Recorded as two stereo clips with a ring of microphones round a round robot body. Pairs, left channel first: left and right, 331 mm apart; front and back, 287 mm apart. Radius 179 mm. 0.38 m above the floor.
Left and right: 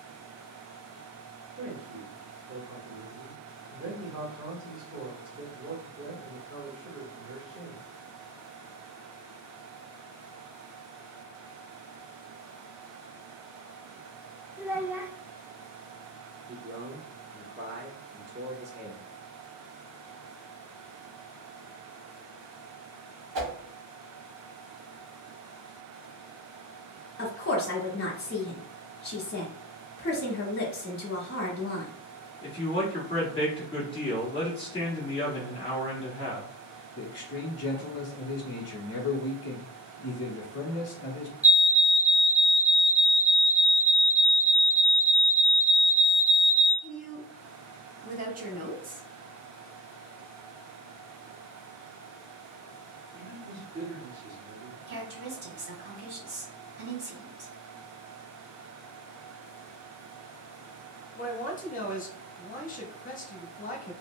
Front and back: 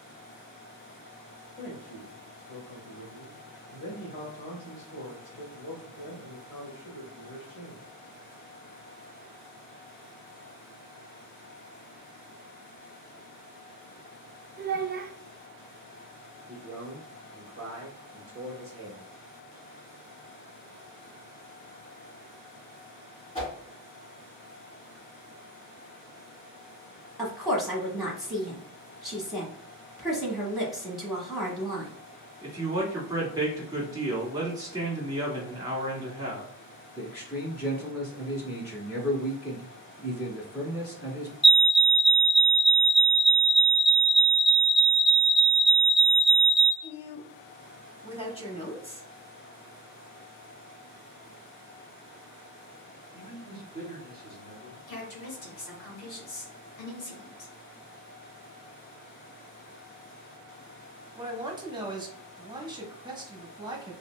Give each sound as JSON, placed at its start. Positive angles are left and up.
{"t": 1.6, "sound": "a man speaking", "azimuth_deg": -45, "distance_m": 1.3}
{"t": 14.6, "sound": "a child speaking", "azimuth_deg": -170, "distance_m": 0.5}
{"t": 16.5, "sound": "a man speaking", "azimuth_deg": -110, "distance_m": 1.0}
{"t": 23.4, "sound": "a whoosh", "azimuth_deg": -75, "distance_m": 1.2}
{"t": 27.2, "sound": "a woman speaking", "azimuth_deg": 95, "distance_m": 1.0}
{"t": 32.4, "sound": "a man speaking", "azimuth_deg": 125, "distance_m": 1.3}
{"t": 37.0, "sound": "a man speaking", "azimuth_deg": 90, "distance_m": 1.1}
{"t": 41.4, "sound": "a fire alarm", "azimuth_deg": 30, "distance_m": 1.8}
{"t": 46.8, "sound": "a woman speaking", "azimuth_deg": -50, "distance_m": 0.9}
{"t": 53.1, "sound": "a man speaking", "azimuth_deg": -125, "distance_m": 1.5}
{"t": 54.9, "sound": "a woman speaking", "azimuth_deg": -35, "distance_m": 1.8}
{"t": 61.1, "sound": "a man speaking", "azimuth_deg": 125, "distance_m": 0.9}